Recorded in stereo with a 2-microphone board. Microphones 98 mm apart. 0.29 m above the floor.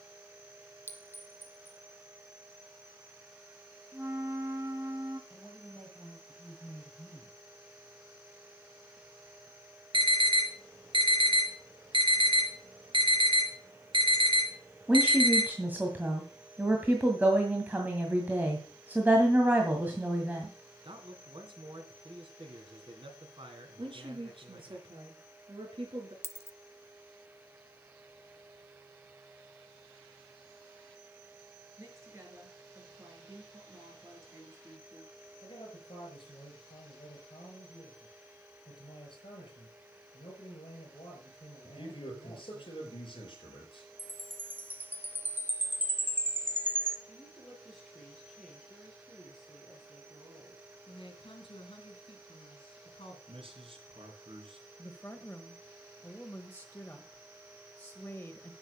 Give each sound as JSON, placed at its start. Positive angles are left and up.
{"t": 0.9, "sound": "a clink", "side_deg": -25, "distance_m": 1.1}
{"t": 3.9, "sound": "a flute", "side_deg": -30, "distance_m": 1.3}
{"t": 5.3, "sound": "a woman speaking", "side_deg": 15, "distance_m": 8.0}
{"t": 9.9, "sound": "an alarm", "side_deg": -55, "distance_m": 4.0}
{"t": 14.9, "sound": "a woman speaking", "side_deg": -20, "distance_m": 2.0}
{"t": 20.8, "sound": "a man speaking", "side_deg": -65, "distance_m": 3.0}
{"t": 23.8, "sound": "a woman speaking", "side_deg": -60, "distance_m": 4.0}
{"t": 26.2, "sound": "a dropped coin", "side_deg": 25, "distance_m": 0.6}
{"t": 31.8, "sound": "a woman speaking", "side_deg": -30, "distance_m": 5.0}
{"t": 35.4, "sound": "a man speaking", "side_deg": 55, "distance_m": 6.0}
{"t": 41.6, "sound": "a man speaking", "side_deg": 55, "distance_m": 6.0}
{"t": 44.0, "sound": "a chime", "side_deg": -20, "distance_m": 0.9}
{"t": 47.1, "sound": "a woman speaking", "side_deg": 0, "distance_m": 7.0}
{"t": 50.9, "sound": "a woman speaking", "side_deg": 60, "distance_m": 3.5}
{"t": 53.3, "sound": "a man speaking", "side_deg": -70, "distance_m": 4.0}
{"t": 54.8, "sound": "a woman speaking", "side_deg": 20, "distance_m": 1.2}